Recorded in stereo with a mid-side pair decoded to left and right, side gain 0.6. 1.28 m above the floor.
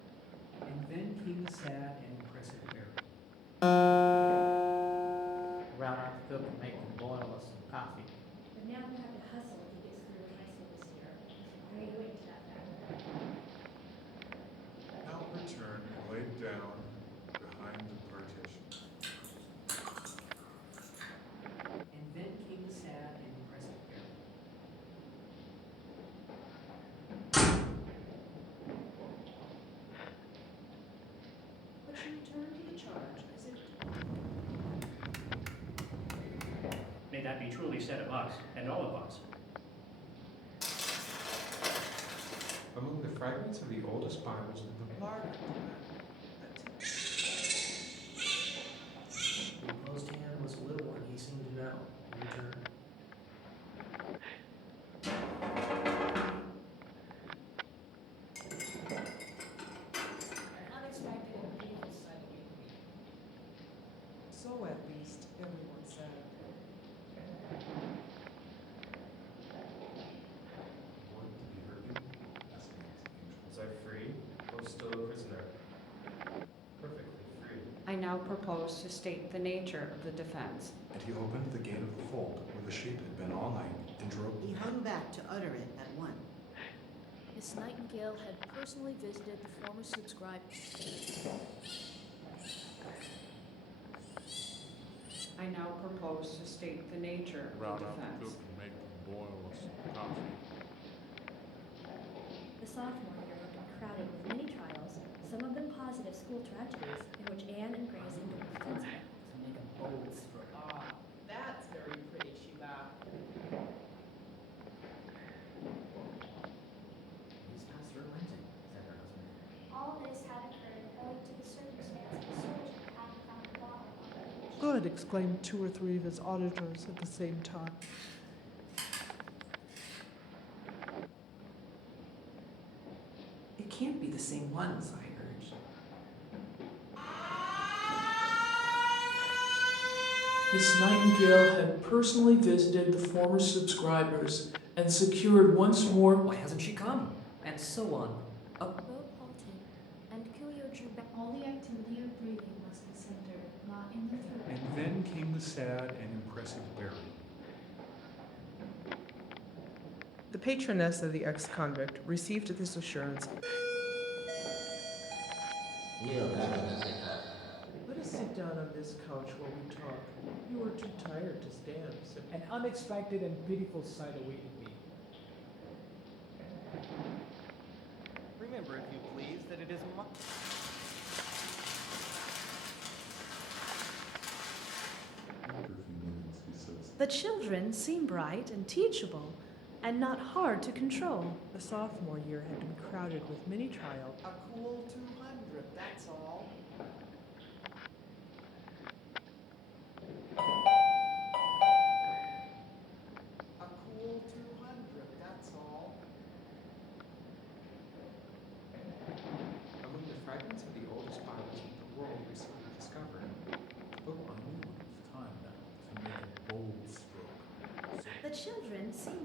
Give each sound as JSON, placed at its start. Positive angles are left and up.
{"t": 0.7, "sound": "a man speaking", "azimuth_deg": -5, "distance_m": 1.9}
{"t": 3.6, "sound": "a guitar", "azimuth_deg": 40, "distance_m": 0.7}
{"t": 5.7, "sound": "a man speaking", "azimuth_deg": 35, "distance_m": 0.9}
{"t": 8.6, "sound": "a woman speaking", "azimuth_deg": -65, "distance_m": 1.3}
{"t": 15.1, "sound": "a man speaking", "azimuth_deg": -30, "distance_m": 1.7}
{"t": 18.7, "sound": "chewing", "azimuth_deg": -70, "distance_m": 3.5}
{"t": 21.9, "sound": "a man speaking", "azimuth_deg": -60, "distance_m": 3.0}
{"t": 27.3, "sound": "a door slam", "azimuth_deg": 5, "distance_m": 1.5}
{"t": 31.9, "sound": "a woman speaking", "azimuth_deg": 30, "distance_m": 2.5}
{"t": 33.8, "sound": "a bell", "azimuth_deg": -25, "distance_m": 0.6}
{"t": 37.1, "sound": "a man speaking", "azimuth_deg": -40, "distance_m": 2.0}
{"t": 40.6, "sound": "crumpling", "azimuth_deg": 15, "distance_m": 2.0}
{"t": 42.8, "sound": "a man speaking", "azimuth_deg": -55, "distance_m": 1.8}
{"t": 45.0, "sound": "a woman speaking", "azimuth_deg": 0, "distance_m": 1.8}
{"t": 46.8, "sound": "a bird", "azimuth_deg": -30, "distance_m": 0.9}
{"t": 49.6, "sound": "a man speaking", "azimuth_deg": -35, "distance_m": 1.2}
{"t": 55.0, "sound": "knocking", "azimuth_deg": 5, "distance_m": 1.5}
{"t": 58.4, "sound": "cutlery clinking", "azimuth_deg": 40, "distance_m": 2.0}
{"t": 60.5, "sound": "a man speaking", "azimuth_deg": -60, "distance_m": 3.0}
{"t": 64.3, "sound": "a woman speaking", "azimuth_deg": 60, "distance_m": 1.0}
{"t": 70.9, "sound": "a man speaking", "azimuth_deg": -60, "distance_m": 3.0}
{"t": 73.5, "sound": "a man speaking", "azimuth_deg": -40, "distance_m": 2.5}
{"t": 77.9, "sound": "a woman speaking", "azimuth_deg": -5, "distance_m": 1.2}
{"t": 80.9, "sound": "a man speaking", "azimuth_deg": -25, "distance_m": 1.6}
{"t": 84.4, "sound": "a man speaking", "azimuth_deg": -65, "distance_m": 0.9}
{"t": 87.3, "sound": "a woman speaking", "azimuth_deg": 35, "distance_m": 0.6}
{"t": 90.5, "sound": "a bird", "azimuth_deg": 25, "distance_m": 0.7}
{"t": 95.4, "sound": "a woman speaking", "azimuth_deg": -35, "distance_m": 2.0}
{"t": 97.5, "sound": "a man speaking", "azimuth_deg": 0, "distance_m": 0.7}
{"t": 102.6, "sound": "a woman speaking", "azimuth_deg": 10, "distance_m": 1.4}
{"t": 108.0, "sound": "a man speaking", "azimuth_deg": -65, "distance_m": 1.5}
{"t": 110.5, "sound": "a woman speaking", "azimuth_deg": -10, "distance_m": 1.6}
{"t": 117.4, "sound": "a man speaking", "azimuth_deg": 55, "distance_m": 1.0}
{"t": 119.7, "sound": "a woman speaking", "azimuth_deg": -60, "distance_m": 3.5}
{"t": 124.6, "sound": "a woman speaking", "azimuth_deg": 10, "distance_m": 0.5}
{"t": 127.8, "sound": "chewing", "azimuth_deg": -70, "distance_m": 3.5}
{"t": 133.6, "sound": "a woman speaking", "azimuth_deg": -50, "distance_m": 1.2}
{"t": 137.0, "sound": "an alarm", "azimuth_deg": 10, "distance_m": 1.0}
{"t": 140.5, "sound": "a woman speaking", "azimuth_deg": 50, "distance_m": 1.6}
{"t": 146.3, "sound": "a man speaking", "azimuth_deg": 10, "distance_m": 1.5}
{"t": 148.8, "sound": "a woman speaking", "azimuth_deg": 5, "distance_m": 1.0}
{"t": 151.1, "sound": "a woman speaking", "azimuth_deg": -50, "distance_m": 1.9}
{"t": 154.5, "sound": "a man speaking", "azimuth_deg": 0, "distance_m": 1.1}
{"t": 160.3, "sound": "a woman speaking", "azimuth_deg": 0, "distance_m": 0.6}
{"t": 163.4, "sound": "a doorbell", "azimuth_deg": -45, "distance_m": 1.1}
{"t": 167.9, "sound": "a woman speaking", "azimuth_deg": -5, "distance_m": 1.0}
{"t": 172.3, "sound": "a man speaking", "azimuth_deg": -5, "distance_m": 0.7}
{"t": 178.4, "sound": "a man speaking", "azimuth_deg": -50, "distance_m": 0.6}
{"t": 180.1, "sound": "crumpling", "azimuth_deg": 55, "distance_m": 1.5}
{"t": 185.4, "sound": "a man speaking", "azimuth_deg": -30, "distance_m": 1.3}
{"t": 187.0, "sound": "a woman speaking", "azimuth_deg": -35, "distance_m": 0.7}
{"t": 191.5, "sound": "a woman speaking", "azimuth_deg": 25, "distance_m": 0.6}
{"t": 194.2, "sound": "a woman speaking", "azimuth_deg": -30, "distance_m": 1.4}
{"t": 200.4, "sound": "a chime", "azimuth_deg": 65, "distance_m": 1.5}
{"t": 203.6, "sound": "a woman speaking", "azimuth_deg": 60, "distance_m": 1.8}
{"t": 209.8, "sound": "a man speaking", "azimuth_deg": 55, "distance_m": 1.2}
{"t": 214.2, "sound": "a man speaking", "azimuth_deg": 5, "distance_m": 1.5}
{"t": 218.2, "sound": "a woman speaking", "azimuth_deg": -5, "distance_m": 1.2}